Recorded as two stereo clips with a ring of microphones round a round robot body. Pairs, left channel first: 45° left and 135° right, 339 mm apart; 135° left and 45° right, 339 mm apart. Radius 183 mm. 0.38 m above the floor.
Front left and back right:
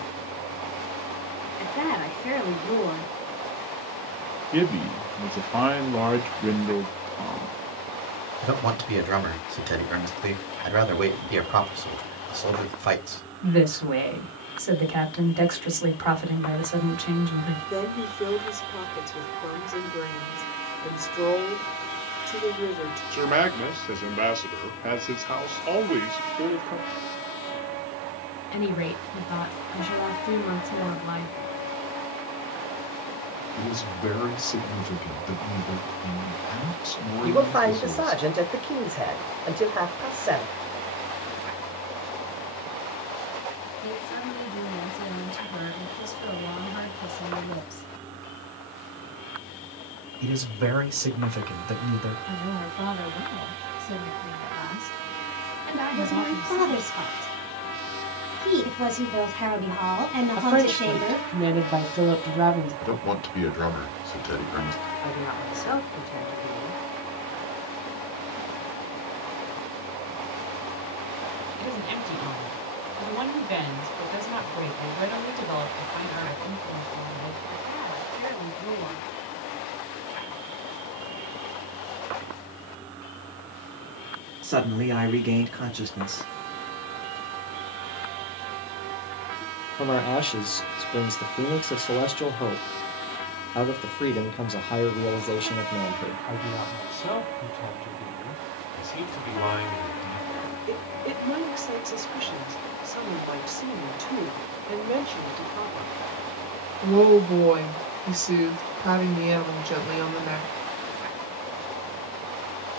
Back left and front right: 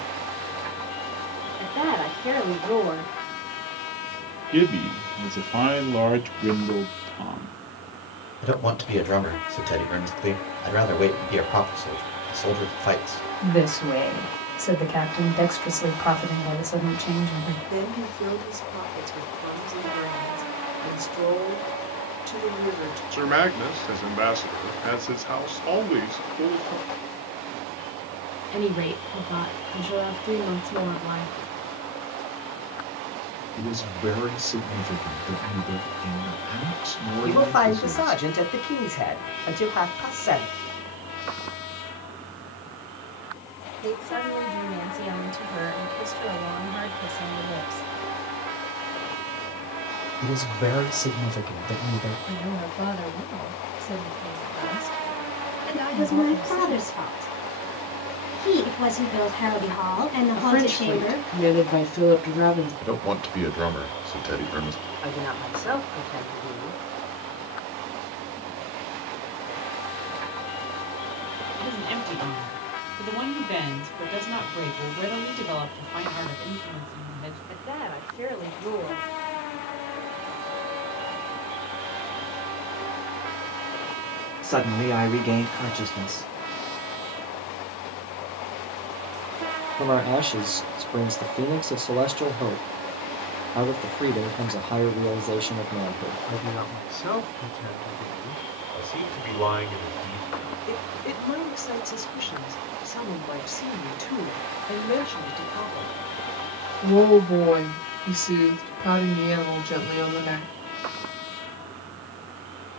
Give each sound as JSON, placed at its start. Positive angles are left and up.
{"t": 1.6, "sound": "a woman speaking", "azimuth_deg": 20, "distance_m": 1.5}
{"t": 4.5, "sound": "a man speaking", "azimuth_deg": -60, "distance_m": 0.8}
{"t": 8.4, "sound": "a man speaking", "azimuth_deg": -155, "distance_m": 2.0}
{"t": 13.4, "sound": "a woman speaking", "azimuth_deg": -145, "distance_m": 2.5}
{"t": 17.7, "sound": "a woman speaking", "azimuth_deg": -35, "distance_m": 1.3}
{"t": 23.1, "sound": "a man speaking", "azimuth_deg": -80, "distance_m": 1.0}
{"t": 28.5, "sound": "a woman speaking", "azimuth_deg": 20, "distance_m": 1.1}
{"t": 33.6, "sound": "a man speaking", "azimuth_deg": 20, "distance_m": 1.5}
{"t": 37.2, "sound": "a man speaking", "azimuth_deg": 155, "distance_m": 1.0}
{"t": 43.8, "sound": "a woman speaking", "azimuth_deg": 0, "distance_m": 2.0}
{"t": 50.2, "sound": "a man speaking", "azimuth_deg": -150, "distance_m": 2.0}
{"t": 52.3, "sound": "a woman speaking", "azimuth_deg": -160, "distance_m": 3.0}
{"t": 55.7, "sound": "a woman speaking", "azimuth_deg": 165, "distance_m": 1.2}
{"t": 60.4, "sound": "a woman speaking", "azimuth_deg": 160, "distance_m": 1.4}
{"t": 62.8, "sound": "a man speaking", "azimuth_deg": 40, "distance_m": 1.5}
{"t": 65.0, "sound": "a man speaking", "azimuth_deg": 40, "distance_m": 1.6}
{"t": 71.6, "sound": "a woman speaking", "azimuth_deg": -115, "distance_m": 2.0}
{"t": 77.5, "sound": "a woman speaking", "azimuth_deg": 25, "distance_m": 1.8}
{"t": 84.4, "sound": "a man speaking", "azimuth_deg": -140, "distance_m": 1.4}
{"t": 89.8, "sound": "a man speaking", "azimuth_deg": 0, "distance_m": 0.8}
{"t": 96.3, "sound": "a man speaking", "azimuth_deg": 110, "distance_m": 1.0}
{"t": 98.8, "sound": "a man speaking", "azimuth_deg": 50, "distance_m": 2.0}
{"t": 100.7, "sound": "a woman speaking", "azimuth_deg": -170, "distance_m": 1.2}
{"t": 106.8, "sound": "a woman speaking", "azimuth_deg": -155, "distance_m": 1.6}